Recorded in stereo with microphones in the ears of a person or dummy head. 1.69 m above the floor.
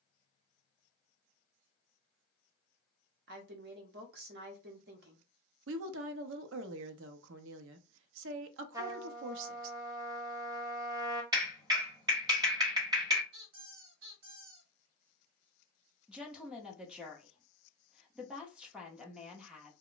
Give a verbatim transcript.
I've been reading books and I've been thinking. We will dine a little earlier, though, Cornelia. Say a quarter before six. Gentlemen of the jury, the best friend a man has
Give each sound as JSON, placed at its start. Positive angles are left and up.
{"t": 3.3, "sound": "a woman speaking", "side_deg": -60, "distance_m": 0.9}
{"t": 5.7, "sound": "a woman speaking", "side_deg": -75, "distance_m": 0.5}
{"t": 8.7, "sound": "a trumpet", "side_deg": -20, "distance_m": 1.0}
{"t": 11.3, "sound": "a clap", "side_deg": -25, "distance_m": 1.3}
{"t": 13.3, "sound": "a squeak", "side_deg": -55, "distance_m": 1.3}
{"t": 16.1, "sound": "a woman speaking", "side_deg": 0, "distance_m": 0.8}